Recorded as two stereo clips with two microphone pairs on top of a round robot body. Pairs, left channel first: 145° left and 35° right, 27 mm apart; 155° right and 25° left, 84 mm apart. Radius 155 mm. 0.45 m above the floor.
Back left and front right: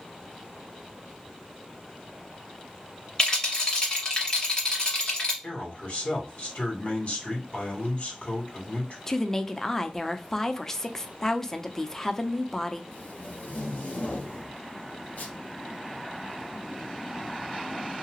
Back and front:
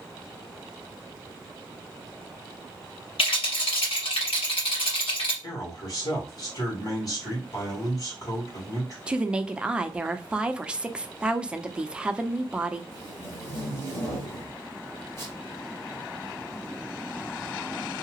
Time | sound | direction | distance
3.2 | a rattle | 155° right | 1.5 m
5.4 | a man speaking | 165° left | 2.5 m
9.1 | a woman speaking | 85° left | 0.8 m
12.9 | tape being pulled | 145° left | 1.6 m